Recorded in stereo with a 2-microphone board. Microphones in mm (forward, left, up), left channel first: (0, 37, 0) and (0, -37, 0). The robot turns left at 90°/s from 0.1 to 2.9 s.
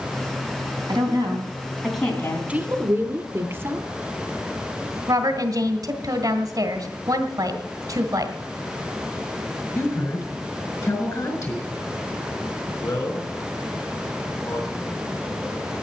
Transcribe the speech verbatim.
I don't know. I can't guess. Do you really think so? Robert and Jane tiptoed down the stairs. One flight, two flight. You heard Cavalcanti. Well,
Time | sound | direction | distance
0.9 | a woman speaking | 85° right | 4 m
2.5 | a woman speaking | 35° right | 1.2 m
5.1 | a woman speaking | 55° right (ahead or behind) | 1.7 m
9.8 | a woman speaking | 50° left (ahead or behind) | 5 m
12.8 | a man speaking | 60° left (ahead or behind) | 5 m